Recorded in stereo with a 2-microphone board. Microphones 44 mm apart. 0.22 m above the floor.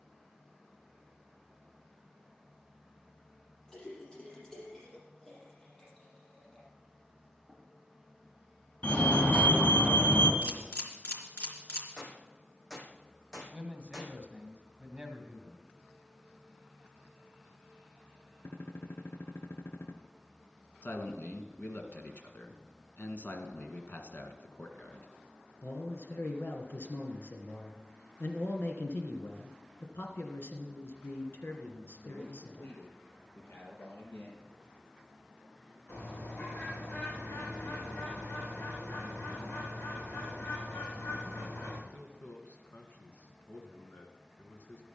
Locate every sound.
3.7 s a splash: 15° left (ahead or behind), 6.5 m
8.8 s a fire alarm: 40° left (ahead or behind), 3 m
10.4 s a camera shutter: 55° left (ahead or behind), 3.5 m
12.0 s a gunshot: 10° left (ahead or behind), 2.5 m
13.5 s a man speaking: 30° right (ahead or behind), 1.8 m
18.4 s a gunshot: 60° left (ahead or behind), 1.1 m
20.8 s a man speaking: 55° left (ahead or behind), 2.0 m
25.6 s a man speaking: 70° left (ahead or behind), 2.5 m
32.0 s a man speaking: 75° left (ahead or behind), 5 m
35.9 s a bird: 70° left (ahead or behind), 7.5 m
41.9 s a man speaking: 60° left (ahead or behind), 2 m